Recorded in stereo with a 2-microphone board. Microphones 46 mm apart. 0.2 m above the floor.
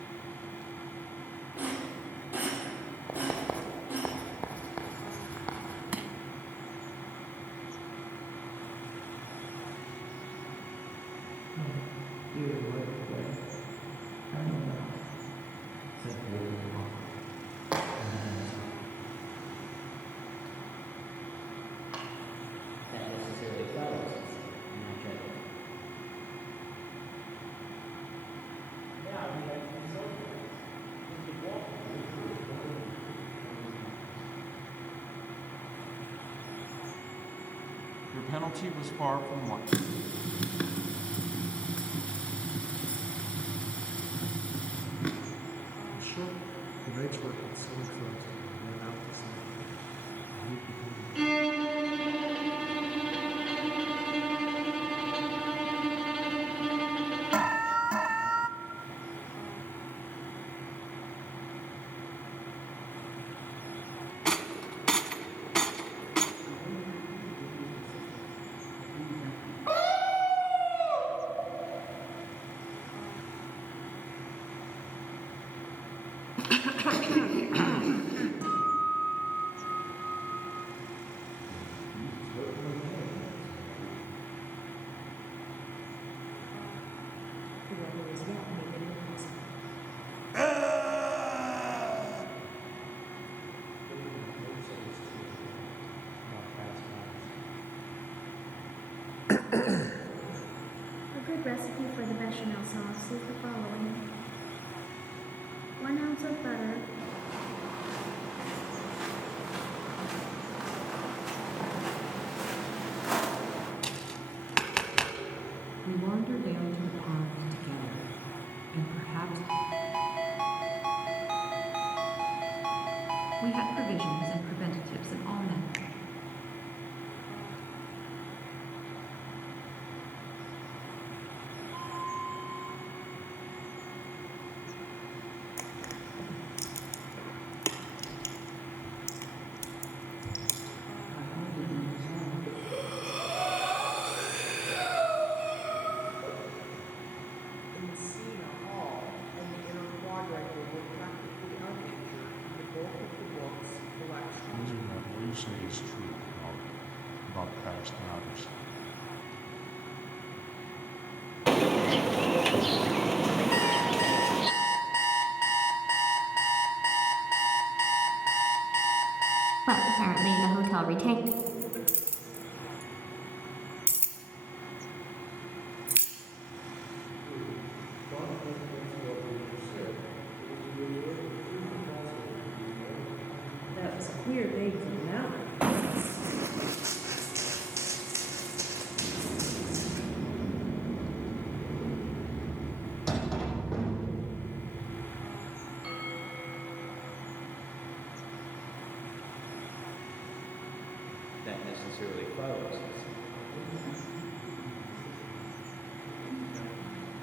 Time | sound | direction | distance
1.6 | a rattle | 45° right (ahead or behind) | 8 m
3.1 | writing | 35° left (ahead or behind) | 2.5 m
5.9 | crushing | 35° right (ahead or behind) | 0.9 m
11.6 | a man speaking | 35° right (ahead or behind) | 2.5 m
17.7 | a crack | 25° right (ahead or behind) | 3.5 m
22.9 | a man speaking | 50° left (ahead or behind) | 4 m
28.9 | a man speaking | 45° left (ahead or behind) | 8 m
31.8 | a man speaking | centre (ahead or behind) | 8.5 m
38.1 | a woman speaking | centre (ahead or behind) | 1.3 m
39.7 | a running tap | 25° left (ahead or behind) | 1.7 m
45.9 | a man speaking | 55° left (ahead or behind) | 2 m
51.1 | a violin | 15° right (ahead or behind) | 2.5 m
57.3 | an alarm | 25° right (ahead or behind) | 0.7 m
64.2 | a rattle | 15° left (ahead or behind) | 1.0 m
66.4 | a man speaking | 60° right (ahead or behind) | 3 m
69.7 | a scream | 50° left (ahead or behind) | 2.5 m
76.4 | throat clearing | 30° left (ahead or behind) | 1.5 m
78.4 | a guitar | 50° right (ahead or behind) | 6 m
81.5 | a man speaking | 65° left (ahead or behind) | 4.5 m
87.7 | a woman speaking | 55° right (ahead or behind) | 4 m
90.3 | a shout | centre (ahead or behind) | 1.2 m
93.9 | a man speaking | 75° right (ahead or behind) | 4 m
99.3 | throat clearing | 80° left | 0.9 m
101.1 | a woman speaking | 30° left (ahead or behind) | 2.5 m
107.0 | footsteps | 15° right (ahead or behind) | 8.5 m
113.8 | tapping | 20° left (ahead or behind) | 1.2 m
115.8 | a woman speaking | 55° right (ahead or behind) | 2.5 m
119.5 | a ringtone | 20° right (ahead or behind) | 0.7 m
123.4 | a woman speaking | 30° left (ahead or behind) | 2 m
125.7 | a finger snap | 10° right (ahead or behind) | 1.4 m
131.7 | a flute | 25° right (ahead or behind) | 3 m
135.6 | crushing | 80° left | 1.3 m
141.1 | a woman speaking | 20° right (ahead or behind) | 9 m
142.5 | breathing | 20° right (ahead or behind) | 3.5 m
147.7 | a woman speaking | 45° left (ahead or behind) | 2.5 m
154.5 | a man speaking | 25° left (ahead or behind) | 1.4 m
161.5 | a bird | 5° left (ahead or behind) | 0.8 m
163.5 | an alarm clock | 75° left (ahead or behind) | 1.7 m
169.7 | a woman speaking | 35° right (ahead or behind) | 2 m
171.3 | keys jangling | 50° right (ahead or behind) | 1.5 m
177.2 | a man speaking | 60° right (ahead or behind) | 6 m
183.8 | a woman speaking | 55° left (ahead or behind) | 4 m
185.6 | running footsteps | 25° right (ahead or behind) | 0.9 m
189.0 | a sliding door | 10° left (ahead or behind) | 4.5 m
195.8 | a bell | 25° right (ahead or behind) | 7 m
201.4 | a man speaking | 35° left (ahead or behind) | 3 m
203.3 | a man speaking | 15° left (ahead or behind) | 9 m